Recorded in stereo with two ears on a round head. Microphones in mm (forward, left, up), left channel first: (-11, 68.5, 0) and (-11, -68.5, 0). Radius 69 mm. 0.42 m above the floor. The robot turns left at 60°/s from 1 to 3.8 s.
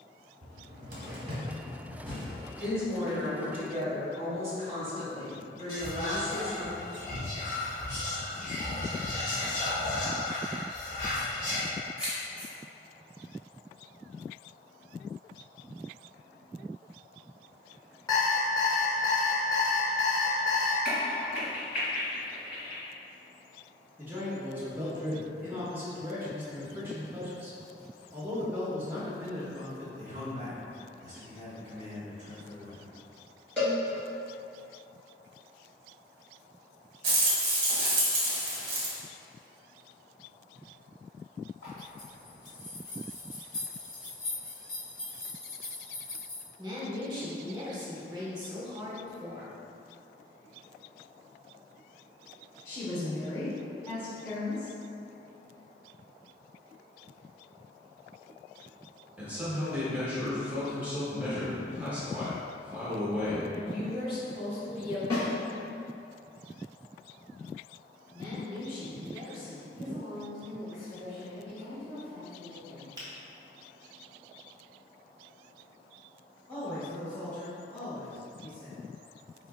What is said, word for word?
Dinsmore and I were together almost constantly during the last six months. The joining bolts are belt-driven in opposite directions through friction clutches. Although the belt was not dependent upon it, they hung back as he had the command and transfer the weapon. Man knew she'd never seen it rain so hard before. She was married, asked Aramis. And somehow the adventurer felt himself measured, pacified, filed away. You were supposed to be a man. Man knew she'd never seen it before. Always, Rose Alter, always, he said.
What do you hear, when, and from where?
0.4 s a cupboard door: 60° right (ahead or behind), 1.1 m; by 2.4 s 25° left (ahead or behind), 1.1 m
2.6 s a woman speaking: 10° right, 1.1 m; by 6.7 s 85° right, 1.1 m
5.7 s whispering: 30° left (ahead or behind), 1.3 m
12.0 s keys jangling: 10° right (ahead or behind), 1.1 m
18.1 s an alarm clock: 20° left (ahead or behind), 0.7 m
20.9 s a crack: 55° left (ahead or behind), 1.5 m
24.0 s a man speaking: 15° right (ahead or behind), 0.8 m
30.0 s a man speaking: 45° right (ahead or behind), 1.6 m
33.6 s a cowbell: 5° left (ahead or behind), 1.9 m
37.0 s a rattle: 65° right (ahead or behind), 1.0 m
41.6 s a zipper: 50° left (ahead or behind), 1.9 m
46.6 s a woman speaking: 25° right (ahead or behind), 0.8 m
52.6 s a woman speaking: 20° left (ahead or behind), 0.8 m
59.2 s a man speaking: 10° right (ahead or behind), 0.9 m
63.5 s a woman speaking: 35° left (ahead or behind), 1.3 m
65.1 s a snare drum: 20° left (ahead or behind), 1.5 m
68.1 s a woman speaking: 15° left (ahead or behind), 1.1 m
69.7 s a woman speaking: 45° left (ahead or behind), 1.7 m
73.0 s a finger snap: 20° right (ahead or behind), 0.9 m
76.5 s a man speaking: 10° left (ahead or behind), 0.8 m